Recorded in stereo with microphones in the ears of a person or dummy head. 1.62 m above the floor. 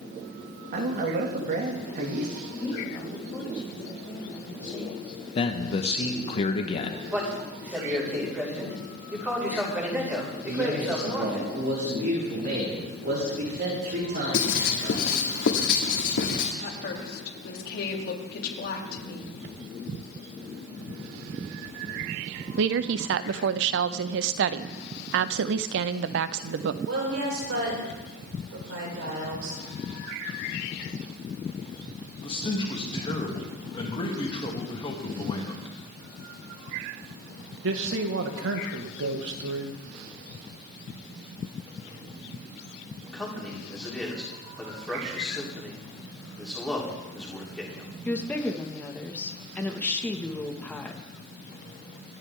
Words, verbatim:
I want a loaf of bread. I used to eat it. Then the scene cleared again. What shall your please, President? You called yourself Benedetto. You called yourself an orphan. Who was a beautiful maid, was to be fed three times. At first, this cave looked pitch black to me. Later, he sat before the shelves in his study, absently scanning the backs of the book. Well, yes, but... replied Giles. The stench was terrible and greatly troubled the health of the land. Did see what a country goes through. Company as it is, but a thrush's symphony, this alone is worth getting. She was bigger than the others, and it was she who ruled high.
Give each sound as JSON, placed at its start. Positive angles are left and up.
{"t": 0.7, "sound": "a man speaking", "side_deg": -50, "distance_m": 2.0}
{"t": 2.5, "sound": "a woman speaking", "side_deg": 10, "distance_m": 4.0}
{"t": 5.3, "sound": "a man speaking", "side_deg": 30, "distance_m": 1.1}
{"t": 7.1, "sound": "a man speaking", "side_deg": -10, "distance_m": 5.0}
{"t": 10.5, "sound": "a man speaking", "side_deg": -55, "distance_m": 6.5}
{"t": 14.3, "sound": "writing", "side_deg": 60, "distance_m": 2.0}
{"t": 16.6, "sound": "a woman speaking", "side_deg": 65, "distance_m": 3.0}
{"t": 22.6, "sound": "a woman speaking", "side_deg": -65, "distance_m": 0.6}
{"t": 26.8, "sound": "a woman speaking", "side_deg": -80, "distance_m": 5.5}
{"t": 32.2, "sound": "a man speaking", "side_deg": 25, "distance_m": 2.5}
{"t": 37.6, "sound": "a man speaking", "side_deg": -80, "distance_m": 1.6}
{"t": 43.0, "sound": "a man speaking", "side_deg": 0, "distance_m": 3.5}
{"t": 48.0, "sound": "a woman speaking", "side_deg": 10, "distance_m": 1.6}